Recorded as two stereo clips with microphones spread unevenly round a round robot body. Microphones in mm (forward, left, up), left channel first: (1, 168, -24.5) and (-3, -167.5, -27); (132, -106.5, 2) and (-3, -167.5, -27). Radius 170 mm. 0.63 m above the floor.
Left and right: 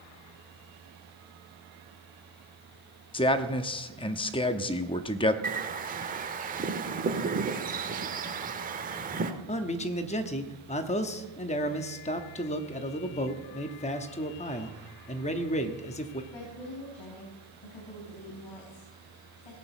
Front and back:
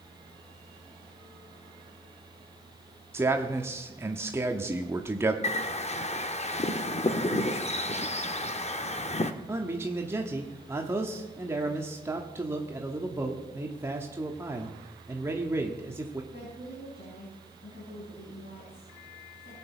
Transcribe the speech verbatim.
Zadinus and Skaggsy were together. On reaching the jetty, Athos and Aramis stopped to look at a little boat made fast to a pile and ready rigged as if waiting.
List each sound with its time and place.
3.1 s a man speaking: 155° left, 0.7 m
5.4 s a bird: 25° right, 1.2 m
9.5 s a man speaking: 150° left, 0.9 m
16.3 s a woman speaking: 80° left, 4 m